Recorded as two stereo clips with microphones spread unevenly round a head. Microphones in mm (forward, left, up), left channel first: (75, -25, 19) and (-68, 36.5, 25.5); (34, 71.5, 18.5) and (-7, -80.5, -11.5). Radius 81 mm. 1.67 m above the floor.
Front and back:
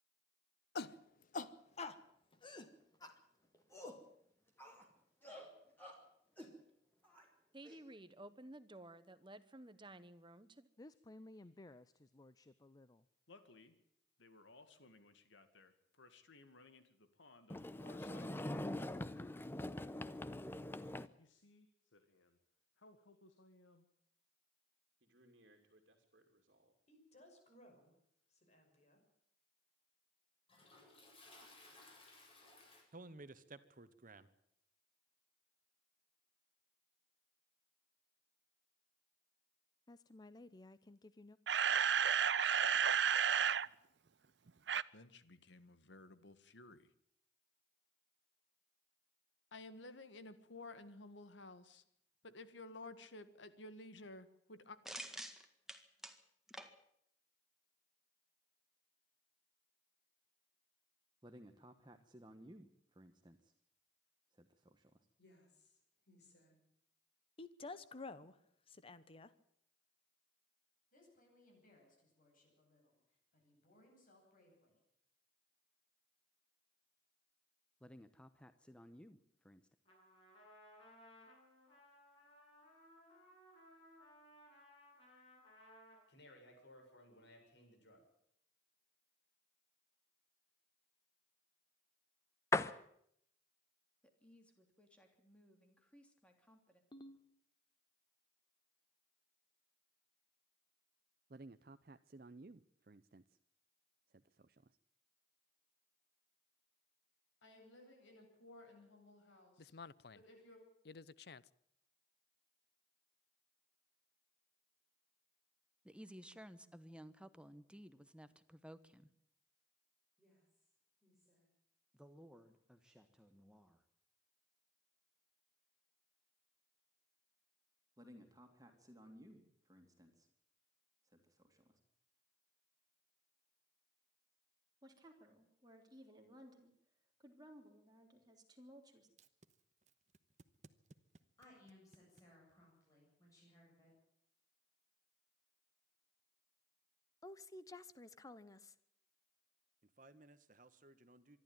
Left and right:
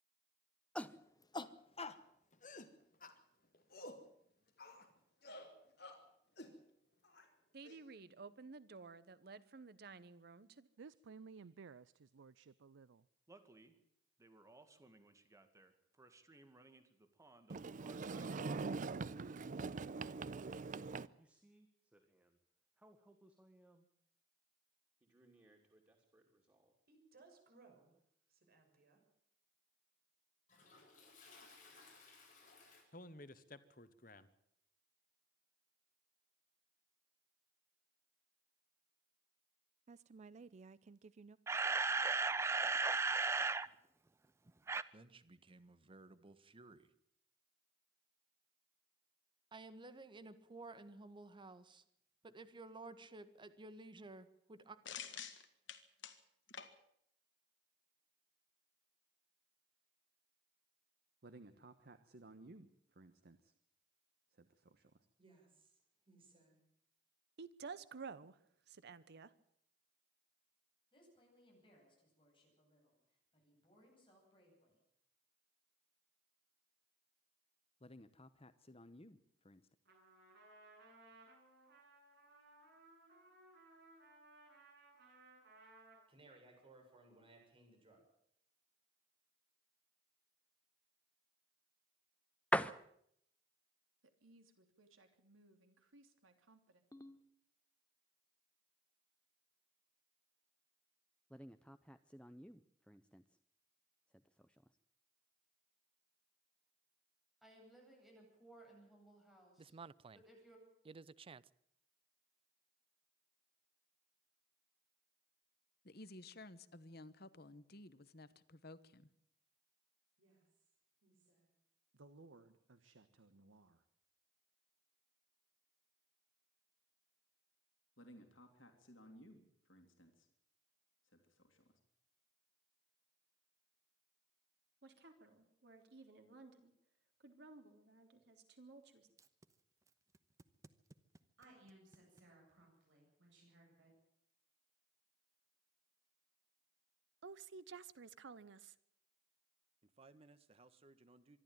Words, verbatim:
Haydee Reed opened the door that led from the dining room to... This plainly embarrassed his lordship a little. Luckily, they were all swimming when she got there, for a stream running into the pond... You see, said Anne, how helpless I am. He drew near to a desperate resolve. He does grow, said Anthea. Helen made a step towards Graham. As to my lady, I can give you no... Then she became a veritable fury. I am living in a poor and humble house, but if your lordship at your leisure would... Letting a top hat sit on you, for instance, said the socialist. Yes, he said. He does grow, said Anthea. This plainly embarrassed his lordship a little, but he bore himself bravely. Letting a top hat sit on you, for instance. Canary, I chloroformed when I obtained the drug. The ease with which I could move increased my confidence. Letting a top hat sit on you, for instance, said the socialist. I am living in a poor and humble house. This monoplane, it is a chance. The easy assurance of the young couple indeed was enough to provoke him. Yes, he said. The Lord of Chateau Noir. Letting a top hat sit on you, for instance, said the socialist. What capital, were it even in London, could rumble around it as tumultuous? I am, said Sarah promptly, when she heard of it. Oh, see, Jasper is calling us. In five minutes, the house surgeon on duty...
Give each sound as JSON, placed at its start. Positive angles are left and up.
{"t": 0.8, "sound": "a shout", "azimuth_deg": -5, "distance_m": 0.9}
{"t": 7.5, "sound": "a woman speaking", "azimuth_deg": -140, "distance_m": 1.1}
{"t": 10.8, "sound": "a woman speaking", "azimuth_deg": -95, "distance_m": 0.5}
{"t": 13.3, "sound": "a man speaking", "azimuth_deg": -35, "distance_m": 2.5}
{"t": 17.5, "sound": "a sliding door", "azimuth_deg": -95, "distance_m": 0.6}
{"t": 21.2, "sound": "a man speaking", "azimuth_deg": -20, "distance_m": 1.7}
{"t": 25.0, "sound": "a man speaking", "azimuth_deg": 180, "distance_m": 2.5}
{"t": 26.9, "sound": "a woman speaking", "azimuth_deg": -75, "distance_m": 6.0}
{"t": 30.5, "sound": "a toilet flushing", "azimuth_deg": 35, "distance_m": 8.0}
{"t": 32.9, "sound": "a man speaking", "azimuth_deg": 115, "distance_m": 1.2}
{"t": 39.9, "sound": "a woman speaking", "azimuth_deg": -75, "distance_m": 0.5}
{"t": 41.5, "sound": "a camera shutter", "azimuth_deg": 175, "distance_m": 0.5}
{"t": 44.9, "sound": "a man speaking", "azimuth_deg": -45, "distance_m": 1.5}
{"t": 49.5, "sound": "a woman speaking", "azimuth_deg": -40, "distance_m": 1.7}
{"t": 54.9, "sound": "crushing", "azimuth_deg": 70, "distance_m": 1.9}
{"t": 61.2, "sound": "a man speaking", "azimuth_deg": -140, "distance_m": 1.2}
{"t": 65.2, "sound": "a woman speaking", "azimuth_deg": -45, "distance_m": 8.0}
{"t": 67.4, "sound": "a woman speaking", "azimuth_deg": -85, "distance_m": 1.2}
{"t": 70.9, "sound": "a woman speaking", "azimuth_deg": 15, "distance_m": 10.0}
{"t": 77.8, "sound": "a man speaking", "azimuth_deg": 60, "distance_m": 0.8}
{"t": 79.8, "sound": "a trumpet", "azimuth_deg": -85, "distance_m": 10.0}
{"t": 86.1, "sound": "a man speaking", "azimuth_deg": -45, "distance_m": 7.0}
{"t": 92.5, "sound": "a door slam", "azimuth_deg": 30, "distance_m": 0.7}
{"t": 94.0, "sound": "a woman speaking", "azimuth_deg": -105, "distance_m": 3.0}
{"t": 96.9, "sound": "a ringtone", "azimuth_deg": 30, "distance_m": 1.5}
{"t": 101.3, "sound": "a man speaking", "azimuth_deg": 150, "distance_m": 0.5}
{"t": 107.4, "sound": "a woman speaking", "azimuth_deg": -15, "distance_m": 9.0}
{"t": 109.6, "sound": "a man speaking", "azimuth_deg": -45, "distance_m": 0.6}
{"t": 115.8, "sound": "a woman speaking", "azimuth_deg": 75, "distance_m": 1.0}
{"t": 120.2, "sound": "a woman speaking", "azimuth_deg": -115, "distance_m": 6.5}
{"t": 121.9, "sound": "a man speaking", "azimuth_deg": -120, "distance_m": 1.2}
{"t": 128.0, "sound": "a man speaking", "azimuth_deg": 85, "distance_m": 2.5}
{"t": 134.8, "sound": "a woman speaking", "azimuth_deg": -135, "distance_m": 3.5}
{"t": 139.2, "sound": "tape being pulled", "azimuth_deg": 180, "distance_m": 0.9}
{"t": 141.4, "sound": "a woman speaking", "azimuth_deg": -95, "distance_m": 8.5}
{"t": 147.2, "sound": "a woman speaking", "azimuth_deg": -95, "distance_m": 0.9}
{"t": 149.8, "sound": "a man speaking", "azimuth_deg": -165, "distance_m": 1.1}